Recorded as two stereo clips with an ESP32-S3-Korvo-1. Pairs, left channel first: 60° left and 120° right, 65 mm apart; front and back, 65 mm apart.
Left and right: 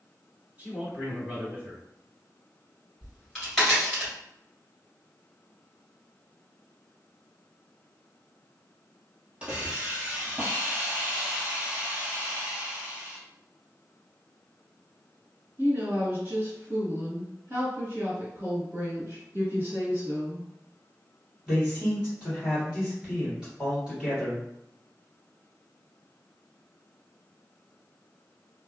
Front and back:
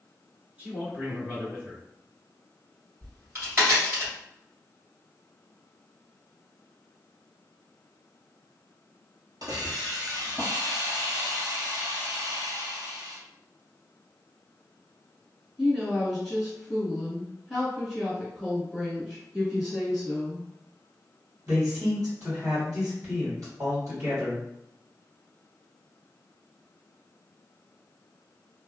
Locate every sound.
0.6 s a man speaking: 150° right, 1.8 m
3.0 s a crack: 140° left, 2.0 m
9.4 s a hiss: 165° left, 1.0 m
15.6 s a woman speaking: 90° right, 1.3 m
21.5 s a man speaking: 165° left, 1.9 m